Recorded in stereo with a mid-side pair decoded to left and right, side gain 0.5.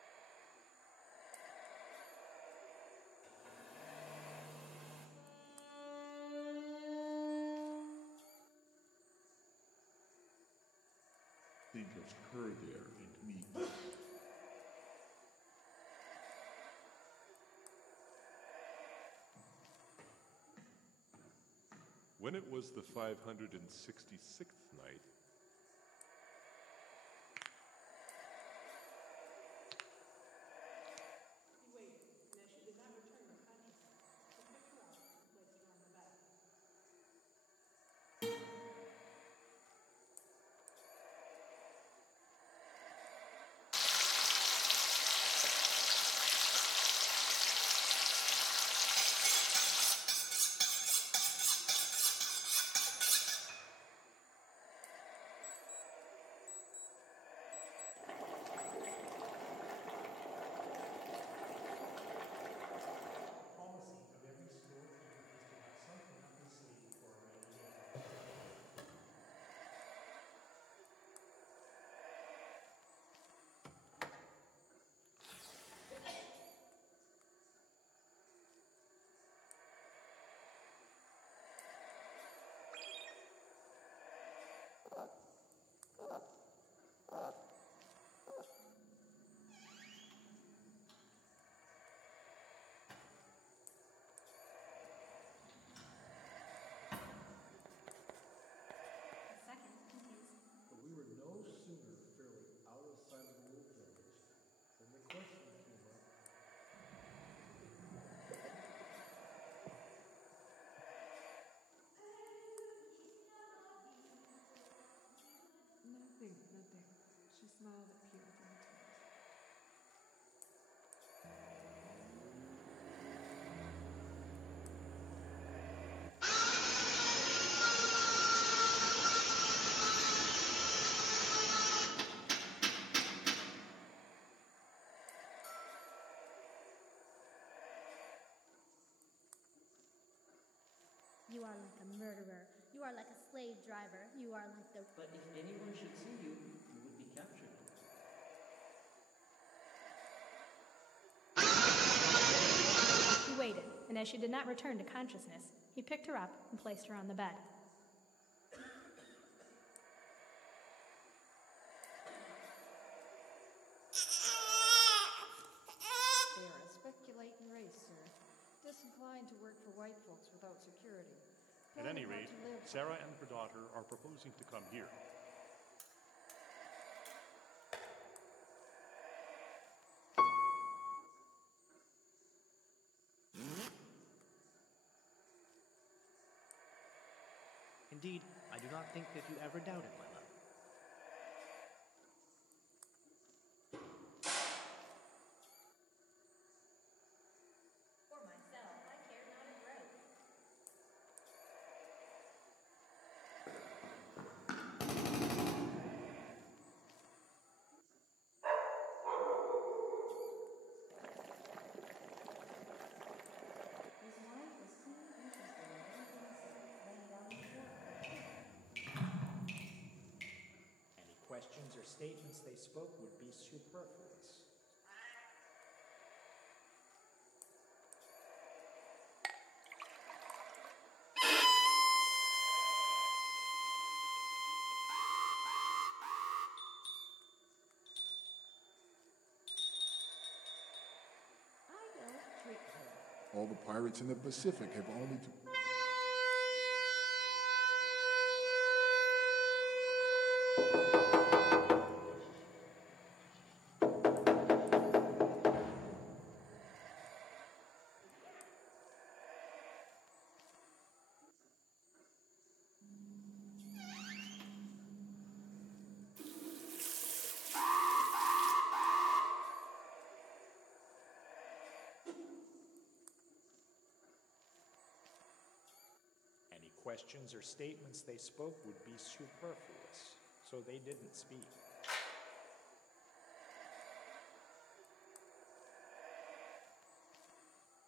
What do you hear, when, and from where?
3.2 s a hair dryer: 10° left, 3.5 m
5.2 s a violin: 45° left, 2 m
11.7 s a man speaking: 30° left, 1.4 m
13.5 s a sneeze: 15° left, 1.2 m
19.4 s footsteps: 25° left, 4 m
22.2 s a man speaking: 55° right, 0.5 m
27.4 s a pop: 45° right, 0.5 m
31.6 s a woman speaking: 20° right, 3.5 m
38.2 s a guitar: 20° left, 4.5 m
43.7 s frying: 35° left, 1.2 m
49.0 s cutlery clinking: 25° right, 3 m
53.5 s a piano: 10° right, 5 m
55.4 s an alarm clock: 25° left, 1.4 m
58.0 s boiling: 10° left, 2.5 m
63.4 s a man speaking: 20° left, 6 m
67.9 s a drawer: 60° left, 2.5 m
73.7 s a sliding door: 15° left, 1.0 m
75.9 s a sneeze: 60° left, 4 m
82.7 s a ringtone: 70° right, 0.9 m
84.8 s a squeak: 25° left, 0.7 m
88.6 s a squeak: 20° right, 3.5 m
90.9 s a drawer: 20° left, 4 m
97.7 s writing: 65° right, 0.8 m
99.3 s a woman speaking: 30° left, 2.5 m
100.7 s a man speaking: straight ahead, 2.5 m
105.1 s tapping: 5° left, 3.5 m
106.7 s a splash: 65° right, 0.6 m
112.0 s dripping: 70° left, 5 m
115.8 s a woman speaking: 50° left, 1.2 m
121.2 s a microwave: 40° right, 0.7 m
126.2 s a scream: 40° left, 4.5 m
132.0 s hammering: 30° right, 3 m
135.4 s a bell: 30° left, 4.5 m
141.3 s a woman speaking: 5° left, 0.6 m
145.0 s a woman speaking: 60° left, 2.5 m
151.4 s a scream: 50° right, 0.9 m
153.3 s a woman speaking: 10° left, 0.9 m
158.5 s a cough: straight ahead, 6 m
163.9 s a baby crying: 40° right, 1.0 m
166.3 s a woman speaking: 70° left, 0.9 m
171.8 s a man speaking: 65° right, 0.6 m
175.8 s cutlery clinking: 20° right, 4 m
177.7 s tapping: 50° left, 3 m
180.2 s a piano: 45° left, 0.6 m
183.3 s a zipper: 40° right, 0.9 m
187.9 s a man speaking: 55° left, 0.6 m
193.7 s a crack: straight ahead, 4 m
198.1 s a woman speaking: 30° left, 4.5 m
203.5 s running footsteps: 55° left, 4.5 m
204.8 s a drill: 45° left, 3 m
208.4 s a dog barking: 50° right, 3 m
210.9 s boiling: 30° right, 0.7 m
214.0 s a woman speaking: 35° left, 2 m
217.3 s dripping: 30° left, 6.5 m
221.0 s a man speaking: 5° left, 1.3 m
224.8 s a cat meowing: 30° right, 3 m
229.2 s a clink: 15° right, 0.7 m
231.2 s a violin: straight ahead, 0.6 m
234.9 s an alarm: 50° right, 1.4 m
236.6 s a bell: 60° left, 3.5 m
241.7 s a woman speaking: 45° right, 0.8 m
243.3 s a man speaking: 35° right, 0.7 m
245.5 s a siren: 25° right, 3.5 m
250.6 s knocking: 35° left, 0.7 m
255.5 s an explosion: 60° left, 2.5 m
258.0 s a zipper: 35° left, 4 m
262.8 s a squeak: 65° right, 1.3 m
266.2 s a running tap: 50° right, 1.0 m
267.5 s an alarm: 5° right, 4.5 m
272.1 s a whoosh: 40° right, 2.5 m
276.5 s a man speaking: 45° left, 0.7 m
281.8 s a clap: 40° left, 1.8 m